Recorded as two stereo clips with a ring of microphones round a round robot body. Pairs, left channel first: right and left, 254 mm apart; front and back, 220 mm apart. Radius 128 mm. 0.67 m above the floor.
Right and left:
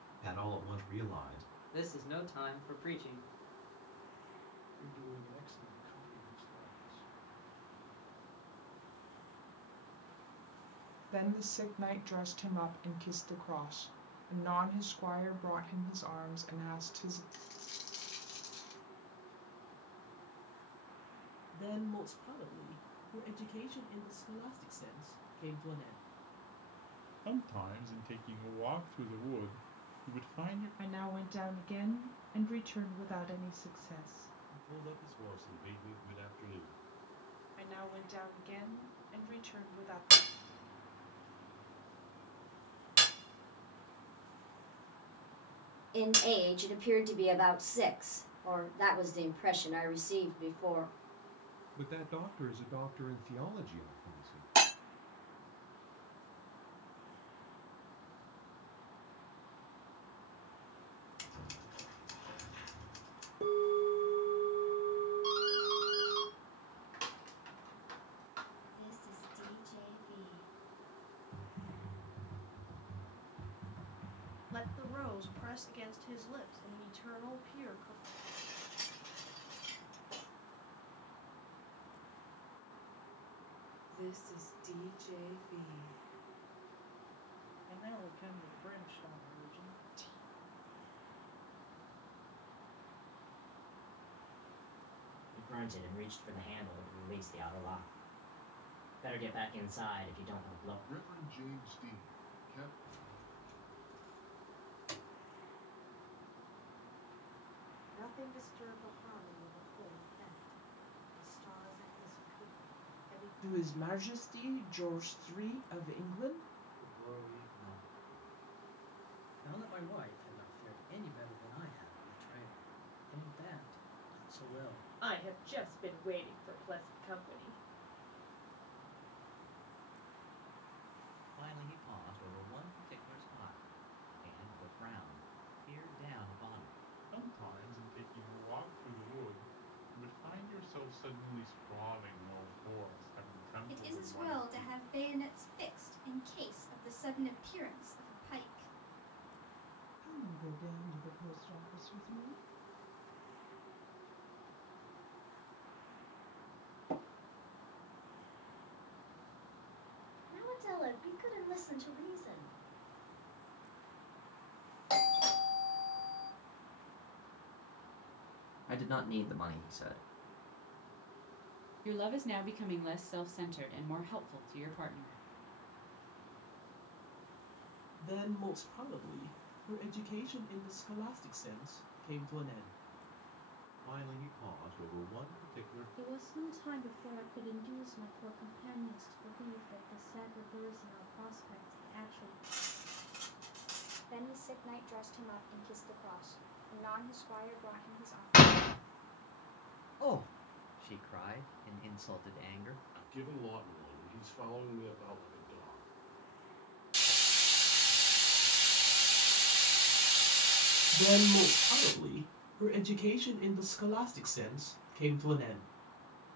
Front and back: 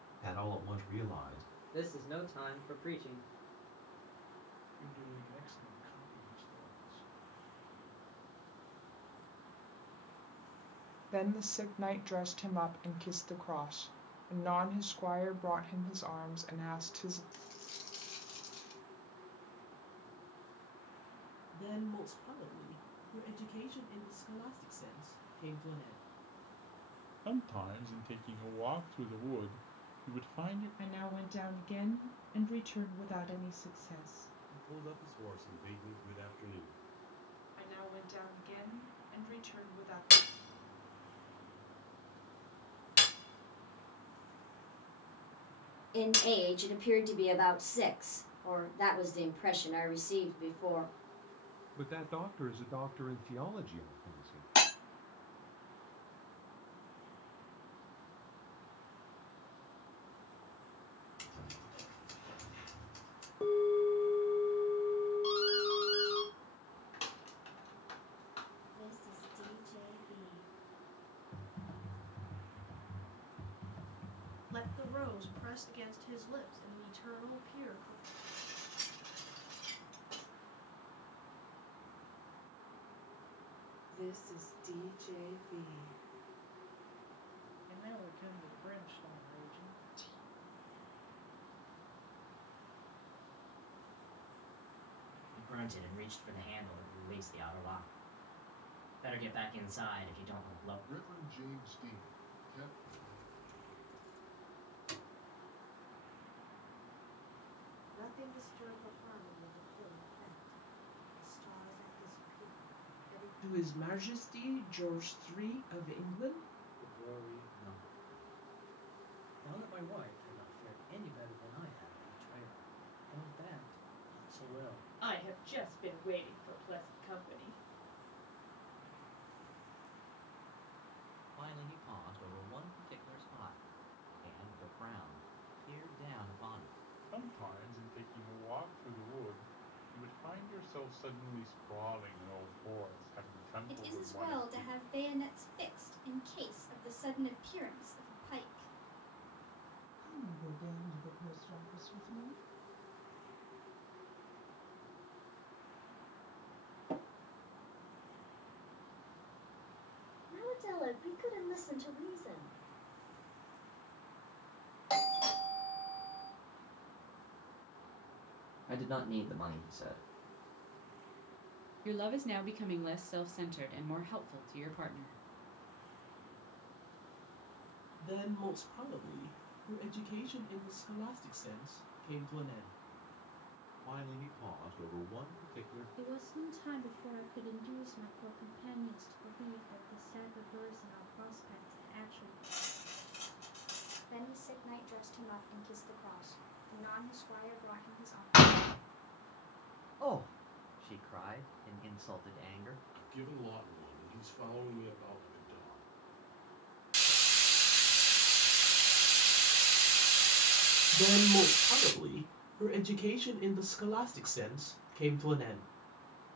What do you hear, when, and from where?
0.2 s a man speaking: 75° left, 2 m
1.7 s a man speaking: 75° right, 1.1 m
4.8 s a man speaking: 160° left, 1.8 m
11.1 s a woman speaking: 95° left, 0.8 m
17.3 s a dropped coin: 40° right, 0.6 m
21.5 s a woman speaking: 40° right, 0.7 m
27.2 s a man speaking: 130° left, 0.6 m
30.8 s a woman speaking: 15° left, 0.8 m
34.5 s a man speaking: 115° left, 0.9 m
37.6 s a woman speaking: 5° left, 1.2 m
40.1 s hammering: 45° left, 1.1 m
45.9 s a woman speaking: 40° left, 1.7 m
51.8 s a man speaking: 100° left, 0.5 m
54.5 s breaking glass: 40° left, 1.7 m
61.2 s scissors: 65° right, 1.4 m
63.4 s a bell: 75° left, 0.8 m
65.2 s a doorbell: 45° left, 1.1 m
68.7 s a woman speaking: 60° right, 1.4 m
71.3 s typing on a keyboard: 85° left, 1.0 m
74.5 s a woman speaking: 175° left, 1.3 m
78.0 s dishes clattering: 170° left, 1.8 m
83.9 s a woman speaking: 100° left, 2 m
87.7 s a man speaking: 165° right, 1.2 m
90.0 s whispering: 65° left, 0.7 m
95.3 s a man speaking: 170° left, 1.8 m
100.9 s a man speaking: 165° right, 1.0 m
102.9 s keys jangling: 170° left, 2.5 m
107.9 s a woman speaking: 175° right, 1.6 m
113.4 s a woman speaking: 20° right, 0.9 m
116.8 s a man speaking: 60° left, 1.3 m
119.4 s a man speaking: 130° right, 1.0 m
125.0 s a woman speaking: 15° left, 1.3 m
131.4 s a man speaking: 125° left, 0.9 m
137.1 s a man speaking: 105° left, 2.5 m
143.7 s a woman speaking: 115° left, 3 m
150.0 s a woman speaking: 110° left, 3 m
156.9 s tapping: 130° left, 2.5 m
160.3 s a woman speaking: 80° left, 1.9 m
164.9 s a doorbell: 40° right, 1.1 m
168.7 s a man speaking: 95° right, 0.9 m
171.8 s a woman speaking: 140° left, 1.0 m
178.0 s a woman speaking: 30° right, 1.0 m
183.8 s a man speaking: 120° left, 1.6 m
186.0 s a woman speaking: 160° left, 0.6 m
192.4 s cutlery clinking: 60° left, 1.9 m
194.1 s a woman speaking: 35° left, 1.5 m
198.3 s a door slam: 30° right, 0.5 m
200.0 s a man speaking: 100° right, 0.5 m
202.9 s a man speaking: 175° left, 1.8 m
206.9 s frying: 160° left, 1.1 m
210.9 s a woman speaking: 110° left, 1.8 m